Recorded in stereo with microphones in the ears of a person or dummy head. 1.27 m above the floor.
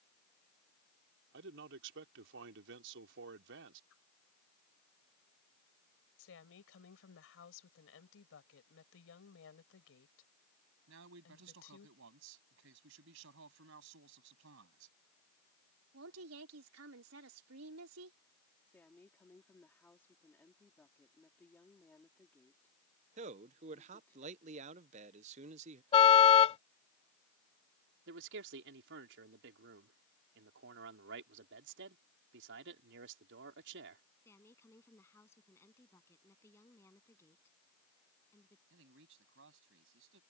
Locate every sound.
1.3 s a man speaking: 65° right (ahead or behind)
3.9 s a whoosh: 75° left (ahead or behind)
6.2 s a woman speaking: 80° left
10.9 s a man speaking: 80° right
15.9 s a woman speaking: 85° right
18.6 s a woman speaking: 10° left (ahead or behind)
23.2 s a man speaking: 35° right (ahead or behind)
25.9 s a car horn: 35° left (ahead or behind)
28.1 s a man speaking: 65° right (ahead or behind)
34.2 s a woman speaking: 15° left (ahead or behind)
38.7 s a man speaking: 70° right (ahead or behind)